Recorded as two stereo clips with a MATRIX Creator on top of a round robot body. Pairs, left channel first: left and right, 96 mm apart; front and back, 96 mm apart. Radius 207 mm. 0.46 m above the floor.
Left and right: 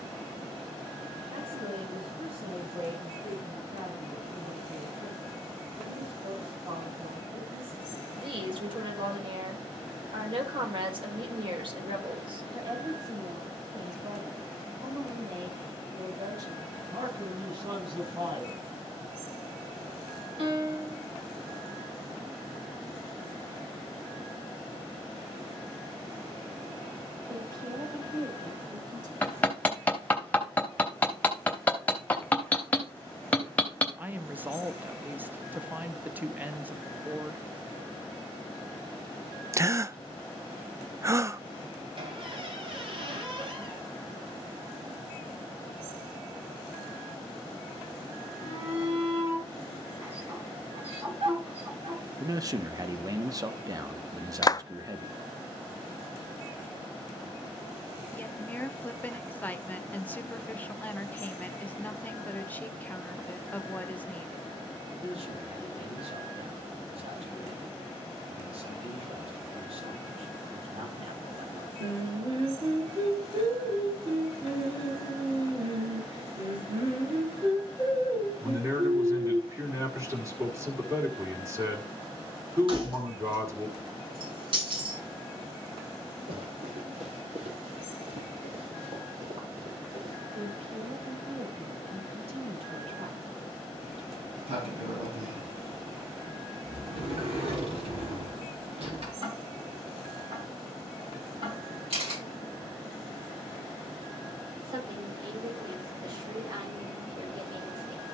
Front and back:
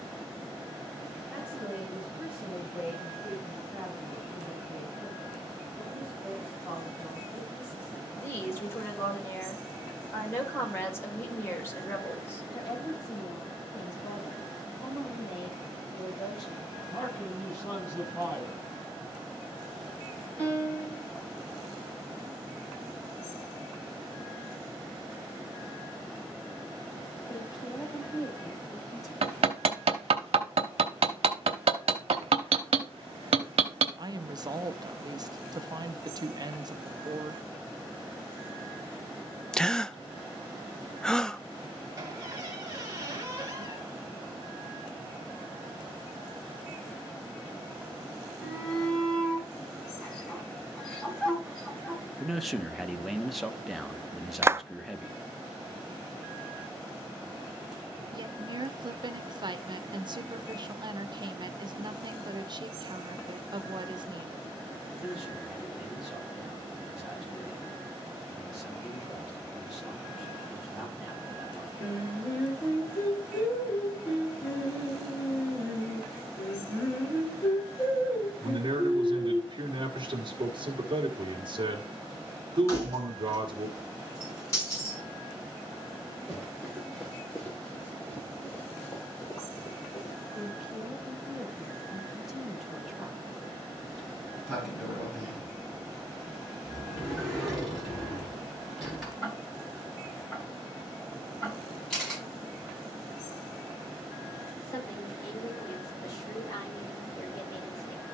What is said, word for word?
Actually, this personage rate is treatment pattern which we need to look at. These folks follow them witnesses. These, retorted Laudonnière, are no comrades of mutineers and rebels. But Edward Seymour, King's brother, humbly made Lord Darcy. Hearken, you sons of fire. I am resolved, at least, to find the two ends of the cord. No sooner had he lain himself down than his eyes grew heavy. Yet mere flippant excitement and superficial entertainment is nothing but a cheap counterfeit of what is needed. No sooner had he lain himself down than his eyes grew heavy, and somebody felt upon his shoulders, his mouth down. When the narrative was ended, Peer Napishton spoke sympathetically and said, "Who among the gods will..." I can do it all. Something came to the police, the shrewd eye man,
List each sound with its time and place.
1.3 s a woman speaking: 95° right, 4.5 m
8.2 s a woman speaking: 60° right, 3 m
12.5 s a woman speaking: 50° right, 3.5 m
16.9 s a man speaking: 60° right, 6 m
20.4 s a piano: 75° right, 4.5 m
27.3 s a woman speaking: 50° right, 4 m
29.2 s hammering: 165° left, 0.7 m
34.0 s a woman speaking: 155° right, 1.0 m
39.5 s a gasp: 75° right, 0.6 m
42.0 s a squeak: 120° right, 2.5 m
48.4 s a shout: 85° right, 8 m
52.2 s a man speaking: 90° right, 1.2 m
54.4 s a clap: 125° left, 0.6 m
58.1 s a woman speaking: 160° left, 1.1 m
65.0 s a man speaking: 95° right, 4.5 m
71.8 s singing: 60° right, 4.5 m
78.4 s a man speaking: 150° right, 2.5 m
82.7 s keys jangling: 65° right, 6 m
86.3 s running footsteps: 95° right, 3 m; by 90.2 s 60° right, 4.5 m
90.3 s a woman speaking: 90° right, 2.5 m
93.9 s a sliding door: 90° right, 4 m
99.2 s ticking: 60° right, 6 m
101.9 s a camera shutter: 85° right, 6.5 m
104.6 s a woman speaking: 55° right, 3.5 m